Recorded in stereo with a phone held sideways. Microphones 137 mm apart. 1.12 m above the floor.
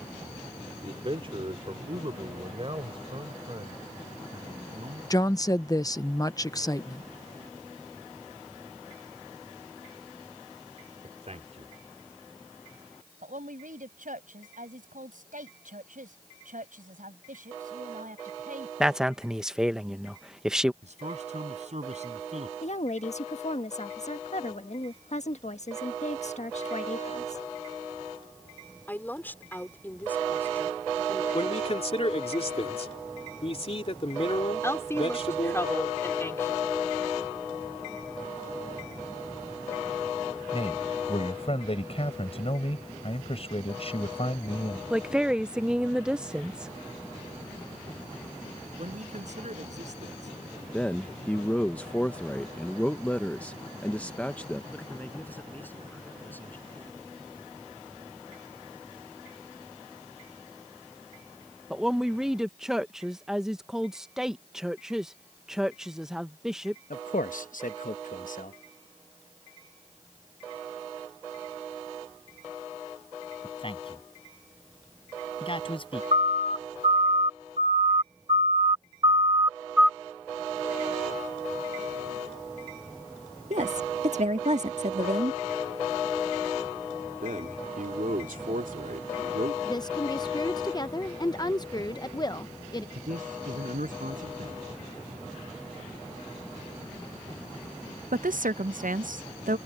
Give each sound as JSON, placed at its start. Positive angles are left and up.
{"t": 0.8, "sound": "a man speaking", "side_deg": -45}
{"t": 5.1, "sound": "a woman speaking", "side_deg": 25}
{"t": 11.0, "sound": "a man speaking", "side_deg": -55}
{"t": 13.2, "sound": "a woman speaking", "side_deg": -80}
{"t": 18.8, "sound": "a man speaking", "side_deg": -5}
{"t": 20.8, "sound": "a man speaking", "side_deg": -55}
{"t": 22.6, "sound": "a woman speaking", "side_deg": 55}
{"t": 28.9, "sound": "a woman speaking", "side_deg": 15}
{"t": 31.3, "sound": "a man speaking", "side_deg": 45}
{"t": 34.6, "sound": "a woman speaking", "side_deg": 20}
{"t": 40.5, "sound": "a man speaking", "side_deg": 45}
{"t": 44.9, "sound": "a woman speaking", "side_deg": -5}
{"t": 48.8, "sound": "a man speaking", "side_deg": -60}
{"t": 50.7, "sound": "a man speaking", "side_deg": 10}
{"t": 54.7, "sound": "a man speaking", "side_deg": 15}
{"t": 61.7, "sound": "a woman speaking", "side_deg": -5}
{"t": 66.9, "sound": "a man speaking", "side_deg": 75}
{"t": 73.4, "sound": "a man speaking", "side_deg": 40}
{"t": 76.1, "sound": "a siren", "side_deg": -50}
{"t": 83.5, "sound": "a woman speaking", "side_deg": -60}
{"t": 87.2, "sound": "a man speaking", "side_deg": -80}
{"t": 89.7, "sound": "a woman speaking", "side_deg": 30}
{"t": 93.0, "sound": "a man speaking", "side_deg": -80}
{"t": 98.1, "sound": "a woman speaking", "side_deg": -80}